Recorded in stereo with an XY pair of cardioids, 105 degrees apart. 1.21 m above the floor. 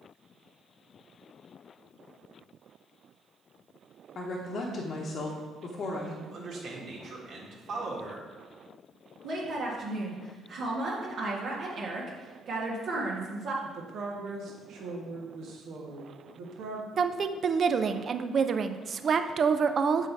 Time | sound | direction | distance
4.2 | a woman speaking | 55° left | 1.0 m
6.2 | a man speaking | 60° right | 2 m
9.2 | a woman speaking | 55° right | 1.6 m
13.6 | a woman speaking | 65° right | 1.6 m
17.0 | a woman speaking | 40° right | 0.5 m